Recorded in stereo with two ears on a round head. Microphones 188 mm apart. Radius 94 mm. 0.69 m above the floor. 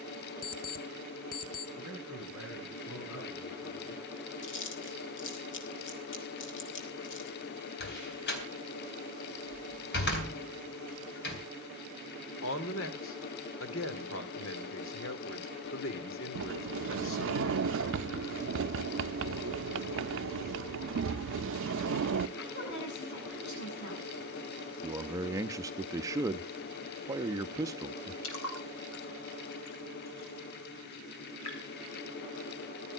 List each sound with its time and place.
0.4 s an alarm clock: 45° left (ahead or behind), 1.1 m
1.8 s a man speaking: 65° left (ahead or behind), 8 m
4.4 s chewing: 60° left (ahead or behind), 2 m
7.8 s a door slam: 55° left (ahead or behind), 3.5 m
12.4 s a woman speaking: 70° left (ahead or behind), 2.5 m
16.4 s a sliding door: 65° right (ahead or behind), 0.6 m
22.4 s a woman speaking: 55° left (ahead or behind), 8.5 m
24.8 s a man speaking: 15° right (ahead or behind), 0.7 m
28.2 s a splash: 70° left (ahead or behind), 3 m